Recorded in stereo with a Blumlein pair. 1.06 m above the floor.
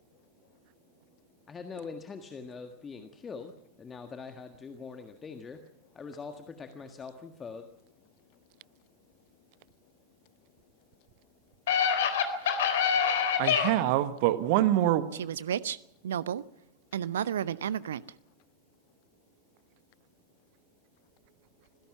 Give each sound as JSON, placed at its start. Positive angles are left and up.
{"t": 1.5, "sound": "a man speaking", "azimuth_deg": 20, "distance_m": 1.6}
{"t": 11.7, "sound": "a scream", "azimuth_deg": 60, "distance_m": 4.0}
{"t": 13.4, "sound": "a man speaking", "azimuth_deg": -45, "distance_m": 1.4}
{"t": 15.1, "sound": "a woman speaking", "azimuth_deg": -65, "distance_m": 0.8}